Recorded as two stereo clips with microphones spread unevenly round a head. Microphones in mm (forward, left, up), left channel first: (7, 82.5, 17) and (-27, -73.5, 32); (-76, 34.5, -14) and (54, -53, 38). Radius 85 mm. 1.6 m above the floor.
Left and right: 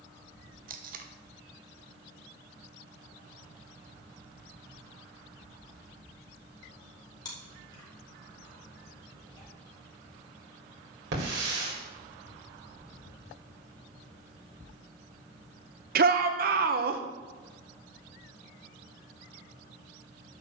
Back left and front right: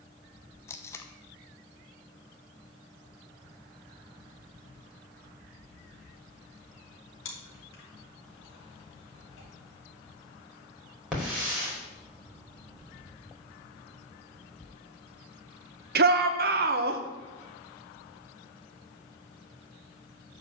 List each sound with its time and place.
0.7 s tape being pulled: 135° right, 1.0 m
7.2 s chewing: 145° left, 3 m
11.1 s a hiss: 120° right, 5 m
15.9 s a shout: 65° right, 1.2 m